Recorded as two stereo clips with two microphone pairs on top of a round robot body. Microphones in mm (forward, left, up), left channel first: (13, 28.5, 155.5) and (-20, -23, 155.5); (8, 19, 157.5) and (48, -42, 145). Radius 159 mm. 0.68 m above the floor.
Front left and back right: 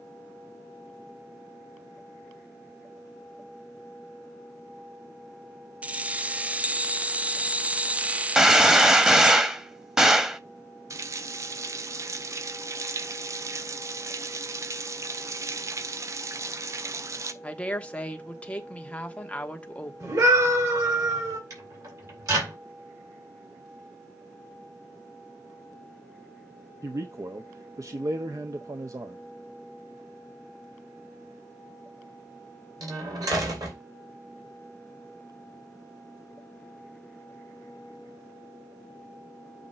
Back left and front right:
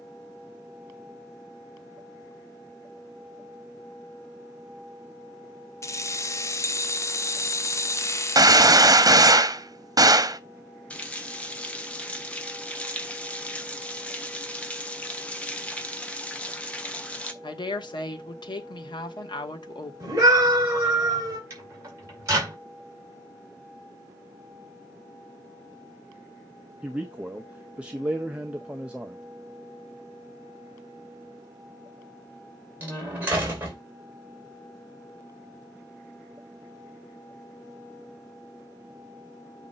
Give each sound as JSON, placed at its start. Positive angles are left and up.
{"t": 5.8, "sound": "keys jangling", "azimuth_deg": 170, "distance_m": 0.7}
{"t": 8.3, "sound": "a gunshot", "azimuth_deg": -45, "distance_m": 1.1}
{"t": 10.9, "sound": "a running tap", "azimuth_deg": -160, "distance_m": 0.8}
{"t": 17.4, "sound": "a woman speaking", "azimuth_deg": 125, "distance_m": 1.5}
{"t": 20.0, "sound": "a scream", "azimuth_deg": -100, "distance_m": 5.0}
{"t": 21.5, "sound": "a microwave", "azimuth_deg": -105, "distance_m": 5.0}
{"t": 26.8, "sound": "a man speaking", "azimuth_deg": -125, "distance_m": 1.1}
{"t": 32.8, "sound": "a door slam", "azimuth_deg": -120, "distance_m": 3.5}